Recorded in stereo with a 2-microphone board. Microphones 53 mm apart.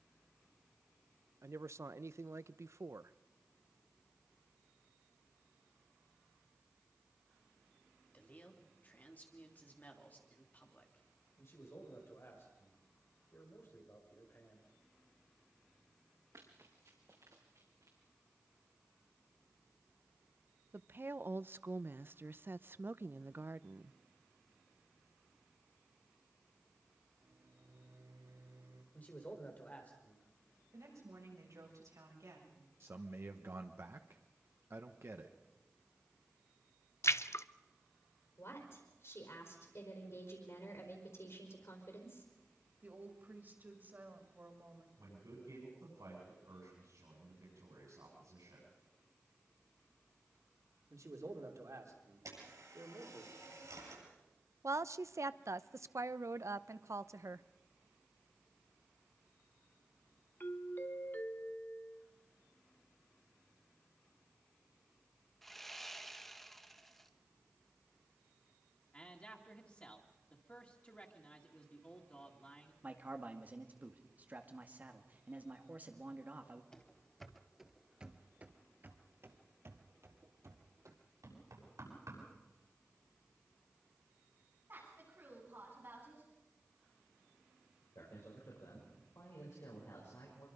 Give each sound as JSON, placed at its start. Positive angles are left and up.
{"t": 1.4, "sound": "a man speaking", "side_deg": -60, "distance_m": 0.5}
{"t": 8.1, "sound": "a man speaking", "side_deg": 30, "distance_m": 3.0}
{"t": 11.4, "sound": "a man speaking", "side_deg": 55, "distance_m": 6.0}
{"t": 16.3, "sound": "running footsteps", "side_deg": -75, "distance_m": 4.0}
{"t": 20.7, "sound": "a woman speaking", "side_deg": -45, "distance_m": 0.5}
{"t": 27.2, "sound": "a microwave", "side_deg": -75, "distance_m": 2.0}
{"t": 28.9, "sound": "a man speaking", "side_deg": 30, "distance_m": 4.5}
{"t": 30.7, "sound": "a woman speaking", "side_deg": -80, "distance_m": 7.0}
{"t": 32.8, "sound": "a man speaking", "side_deg": -55, "distance_m": 1.1}
{"t": 37.0, "sound": "a splash", "side_deg": 55, "distance_m": 0.6}
{"t": 38.4, "sound": "a woman speaking", "side_deg": 60, "distance_m": 4.5}
{"t": 42.8, "sound": "a woman speaking", "side_deg": -40, "distance_m": 2.5}
{"t": 45.0, "sound": "a man speaking", "side_deg": -85, "distance_m": 8.0}
{"t": 50.9, "sound": "a man speaking", "side_deg": -70, "distance_m": 3.0}
{"t": 52.2, "sound": "a camera shutter", "side_deg": -85, "distance_m": 8.5}
{"t": 54.6, "sound": "a woman speaking", "side_deg": -65, "distance_m": 0.6}
{"t": 60.4, "sound": "a doorbell", "side_deg": 40, "distance_m": 0.9}
{"t": 65.4, "sound": "sawing", "side_deg": 5, "distance_m": 1.0}
{"t": 68.9, "sound": "a man speaking", "side_deg": 25, "distance_m": 2.0}
{"t": 72.8, "sound": "a man speaking", "side_deg": -30, "distance_m": 1.9}
{"t": 76.7, "sound": "running footsteps", "side_deg": 15, "distance_m": 1.6}
{"t": 81.2, "sound": "knocking", "side_deg": -90, "distance_m": 7.5}
{"t": 84.7, "sound": "a woman speaking", "side_deg": -40, "distance_m": 9.5}
{"t": 88.0, "sound": "a man speaking", "side_deg": 80, "distance_m": 6.0}